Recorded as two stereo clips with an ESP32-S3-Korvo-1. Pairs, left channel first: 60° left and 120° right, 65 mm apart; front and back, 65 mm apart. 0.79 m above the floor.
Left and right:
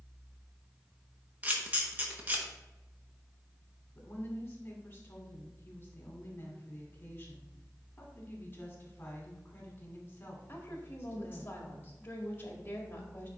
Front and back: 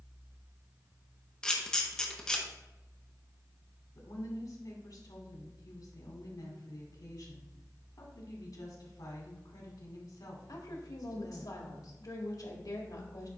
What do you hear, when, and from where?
1.4 s a camera shutter: 75° right, 1.0 m
4.0 s a woman speaking: straight ahead, 2.5 m
10.5 s a woman speaking: 5° left, 1.5 m